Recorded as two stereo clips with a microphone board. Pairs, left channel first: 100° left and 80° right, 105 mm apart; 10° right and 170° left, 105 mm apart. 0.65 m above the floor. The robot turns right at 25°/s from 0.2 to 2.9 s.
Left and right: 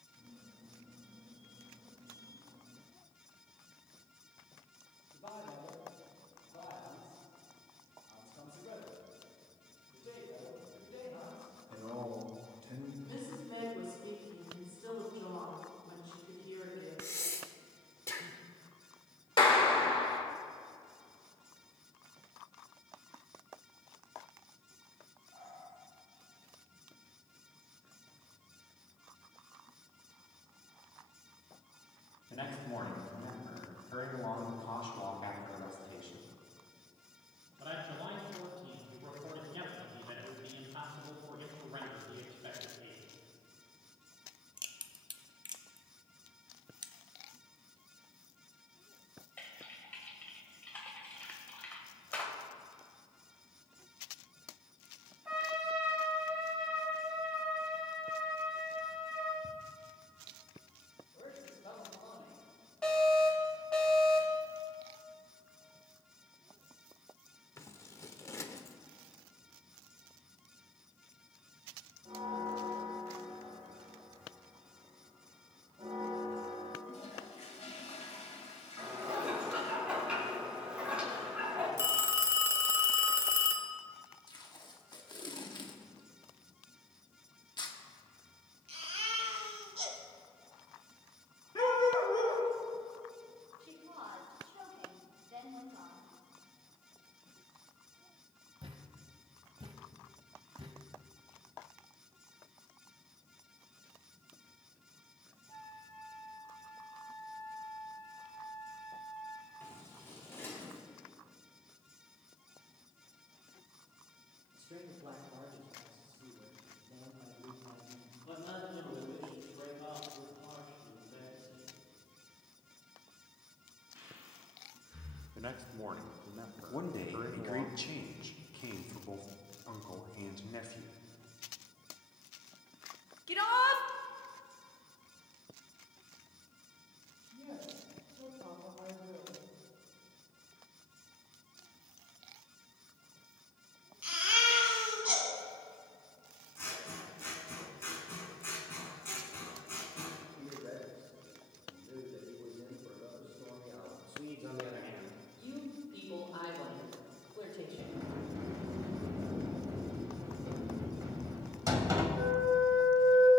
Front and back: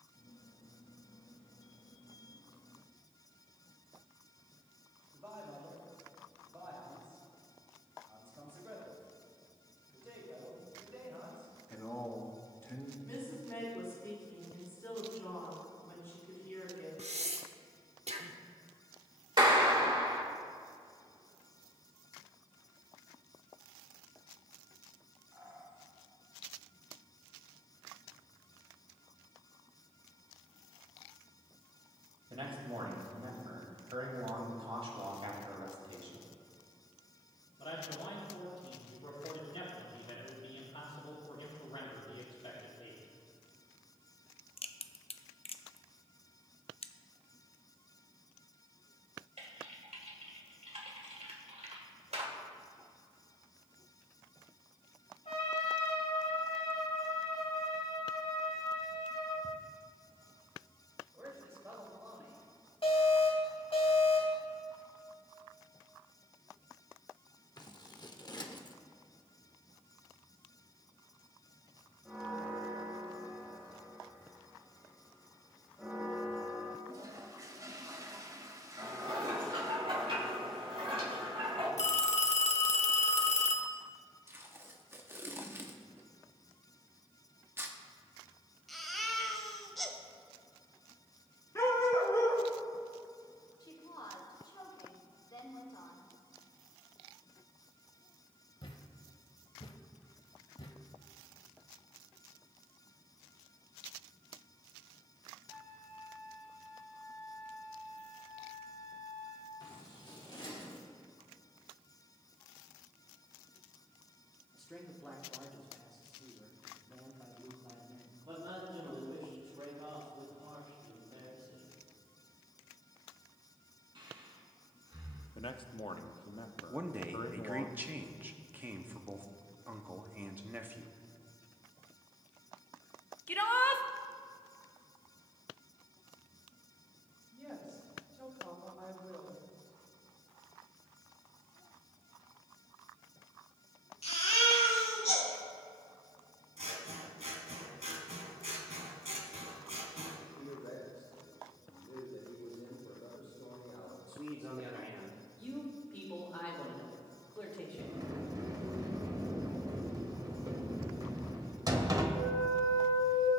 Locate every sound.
5.1 s a man speaking: 100° left, 3.5 m
11.7 s a man speaking: 80° right, 2.5 m
13.0 s a woman speaking: 55° left, 4.5 m
17.0 s breathing: 165° left, 0.9 m
19.4 s a clap: 130° left, 1.8 m
25.3 s a bird: 95° left, 3 m
32.3 s a man speaking: 135° left, 3 m
37.6 s a man speaking: 45° right, 3 m
44.6 s a crack: 35° right, 0.6 m
49.4 s typing on a keyboard: 175° left, 2 m
55.2 s a trumpet: straight ahead, 4.5 m
59.4 s ticking: 115° left, 1.7 m
61.1 s a man speaking: 105° left, 3 m
62.8 s an alarm: 20° left, 3.5 m
67.6 s scissors: 35° left, 0.8 m
72.0 s a bell: 105° right, 2.5 m
76.8 s a toilet flushing: 115° left, 1.1 m
78.8 s dishes clattering: 160° right, 4.5 m
81.8 s a phone ringing: 10° right, 1.0 m
84.3 s tape being pulled: 110° left, 1.1 m
88.7 s a baby crying: 100° right, 1.5 m
91.5 s a dog barking: 50° left, 1.9 m
93.6 s a woman speaking: 55° right, 2.5 m
98.6 s a thud: 50° right, 1.0 m
105.5 s a flute: 70° left, 3 m
109.6 s scissors: 35° left, 4.5 m
114.5 s a man speaking: 95° right, 1.6 m
118.2 s a man speaking: 120° left, 4 m
124.0 s breathing: 145° right, 2.5 m
125.3 s a man speaking: 40° right, 0.8 m
126.7 s a man speaking: 105° left, 0.9 m
133.3 s a shout: 55° left, 0.8 m
137.3 s a woman speaking: 110° right, 4 m
144.0 s a baby crying: 5° right, 3 m
146.6 s scissors: 170° left, 1.9 m
150.4 s a man speaking: 5° right, 2 m
154.1 s a man speaking: 120° right, 1.4 m
155.4 s a man speaking: 60° left, 2.5 m
157.8 s a sliding door: 135° right, 1.3 m
162.1 s a flute: 160° right, 4.5 m